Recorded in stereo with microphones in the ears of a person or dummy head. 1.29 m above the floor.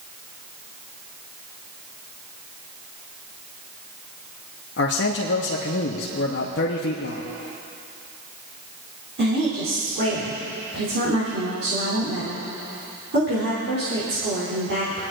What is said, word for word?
Our Santa Rosa canoes were about thirty feet long. And me just square, but it's not my funeral, so I won't let it. Hope you'll have a first-rate score and back.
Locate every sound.
4.8 s a man speaking: 60° left (ahead or behind), 0.9 m
9.2 s a woman speaking: 60° right (ahead or behind), 3.5 m